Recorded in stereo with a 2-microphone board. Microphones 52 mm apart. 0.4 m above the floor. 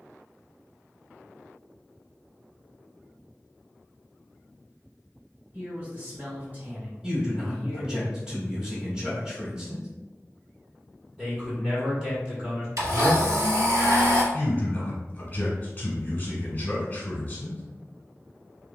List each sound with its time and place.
5.5 s a man speaking: 30° right (ahead or behind), 1.5 m
7.0 s a man speaking: 15° right (ahead or behind), 1.1 m
11.2 s a man speaking: 20° right (ahead or behind), 1.3 m
12.8 s a blender: 70° right (ahead or behind), 0.7 m
14.3 s a man speaking: 30° left (ahead or behind), 1.1 m